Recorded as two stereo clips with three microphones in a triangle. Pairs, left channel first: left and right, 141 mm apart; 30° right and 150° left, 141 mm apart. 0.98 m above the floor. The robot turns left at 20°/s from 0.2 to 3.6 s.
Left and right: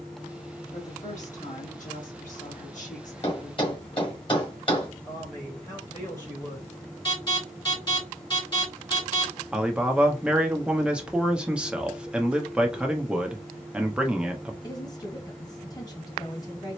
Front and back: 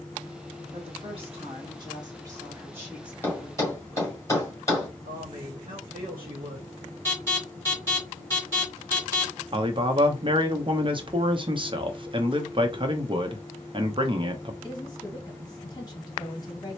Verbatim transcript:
For the first time, Jasper saw her cheeks glowing. Oh, I mean, how pale she was. Ali Baba married a woman as poor as himself and lived by cutting wood and bringing it up. Is Mister Wickham's intention to go into the regular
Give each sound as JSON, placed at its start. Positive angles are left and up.
{"t": 0.7, "sound": "a woman speaking", "azimuth_deg": 120, "distance_m": 1.5}
{"t": 3.2, "sound": "a thud", "azimuth_deg": 45, "distance_m": 1.9}
{"t": 5.0, "sound": "a man speaking", "azimuth_deg": 165, "distance_m": 0.9}
{"t": 7.0, "sound": "an alarm", "azimuth_deg": 40, "distance_m": 3.0}
{"t": 9.5, "sound": "a man speaking", "azimuth_deg": -170, "distance_m": 0.7}
{"t": 14.6, "sound": "a woman speaking", "azimuth_deg": 30, "distance_m": 1.4}